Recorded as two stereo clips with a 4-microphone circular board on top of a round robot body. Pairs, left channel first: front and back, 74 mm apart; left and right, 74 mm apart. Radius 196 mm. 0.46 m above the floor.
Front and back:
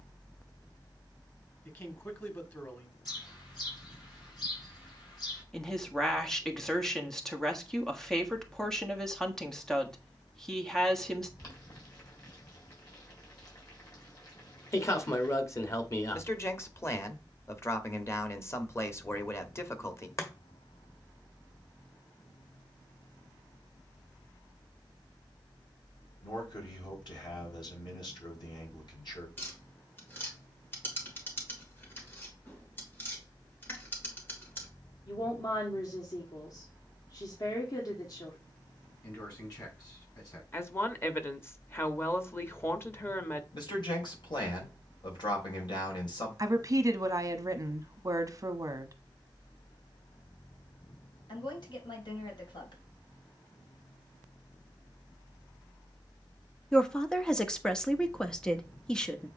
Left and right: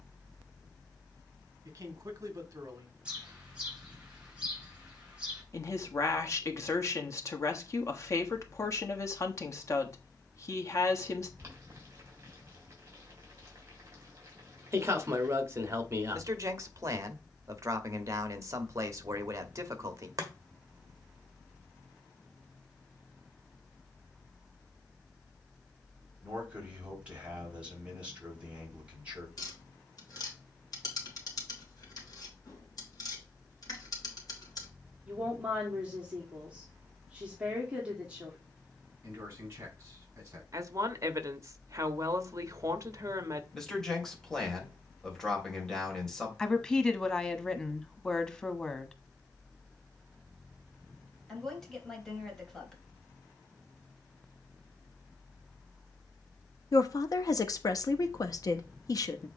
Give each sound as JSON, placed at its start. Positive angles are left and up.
{"t": 1.6, "sound": "a man speaking", "azimuth_deg": -50, "distance_m": 2.5}
{"t": 3.0, "sound": "a bird", "azimuth_deg": -15, "distance_m": 3.5}
{"t": 5.5, "sound": "a woman speaking", "azimuth_deg": 80, "distance_m": 1.7}
{"t": 11.4, "sound": "boiling", "azimuth_deg": -35, "distance_m": 4.0}
{"t": 14.7, "sound": "a man speaking", "azimuth_deg": -40, "distance_m": 1.7}
{"t": 16.1, "sound": "a man speaking", "azimuth_deg": -50, "distance_m": 1.5}
{"t": 20.2, "sound": "chopping", "azimuth_deg": -50, "distance_m": 1.6}
{"t": 26.2, "sound": "a man speaking", "azimuth_deg": -15, "distance_m": 4.5}
{"t": 29.4, "sound": "tapping", "azimuth_deg": 60, "distance_m": 3.5}
{"t": 35.1, "sound": "a woman speaking", "azimuth_deg": -20, "distance_m": 2.0}
{"t": 39.0, "sound": "a man speaking", "azimuth_deg": -35, "distance_m": 5.0}
{"t": 40.5, "sound": "a woman speaking", "azimuth_deg": -50, "distance_m": 1.3}
{"t": 43.5, "sound": "a man speaking", "azimuth_deg": 5, "distance_m": 3.0}
{"t": 46.4, "sound": "a woman speaking", "azimuth_deg": 165, "distance_m": 1.3}
{"t": 51.3, "sound": "a woman speaking", "azimuth_deg": 5, "distance_m": 3.5}
{"t": 56.7, "sound": "a woman speaking", "azimuth_deg": 80, "distance_m": 1.2}